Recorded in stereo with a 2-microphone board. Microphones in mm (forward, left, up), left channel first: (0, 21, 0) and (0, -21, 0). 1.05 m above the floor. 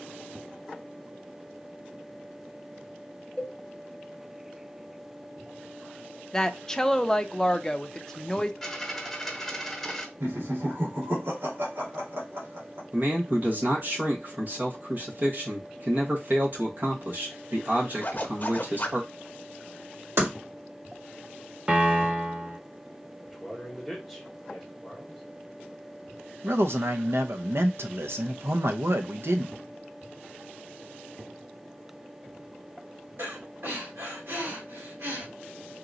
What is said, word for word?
That cello-like largo with its noise... A man who does not shrink from self-crucifixion can never fail to accomplish the object upon which his heart... Water in the ditch. Ruggles and I never meant to listen. Upon my word, we didn't.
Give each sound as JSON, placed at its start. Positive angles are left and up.
{"t": 3.4, "sound": "a cowbell", "side_deg": 10, "distance_m": 1.0}
{"t": 6.3, "sound": "a woman speaking", "side_deg": 10, "distance_m": 0.6}
{"t": 8.6, "sound": "a dropped coin", "side_deg": 0, "distance_m": 1.7}
{"t": 10.2, "sound": "laughter", "side_deg": -70, "distance_m": 2.0}
{"t": 12.9, "sound": "a man speaking", "side_deg": -45, "distance_m": 1.4}
{"t": 18.0, "sound": "a zipper", "side_deg": 40, "distance_m": 0.8}
{"t": 20.2, "sound": "typing on a keyboard", "side_deg": -80, "distance_m": 2.5}
{"t": 21.7, "sound": "a piano", "side_deg": -25, "distance_m": 0.9}
{"t": 23.2, "sound": "a man speaking", "side_deg": -5, "distance_m": 1.5}
{"t": 26.4, "sound": "a man speaking", "side_deg": -70, "distance_m": 0.7}
{"t": 33.2, "sound": "breathing", "side_deg": -75, "distance_m": 2.5}